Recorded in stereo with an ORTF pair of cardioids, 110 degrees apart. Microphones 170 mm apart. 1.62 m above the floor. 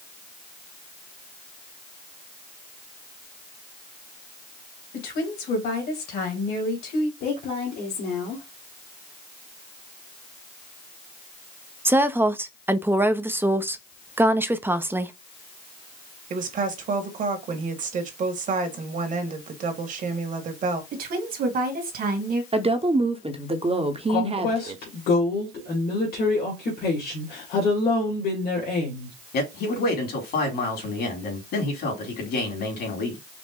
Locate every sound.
4.9 s a woman speaking: 70° left, 2.5 m
7.2 s a woman speaking: 70° left, 1.9 m
11.8 s a woman speaking: 15° right, 0.6 m
16.3 s a woman speaking: 50° right, 1.6 m
20.9 s a woman speaking: 60° right, 2 m
22.5 s a woman speaking: 35° right, 1.0 m
24.1 s a woman speaking: 70° left, 2 m
29.3 s a man speaking: 70° left, 2.5 m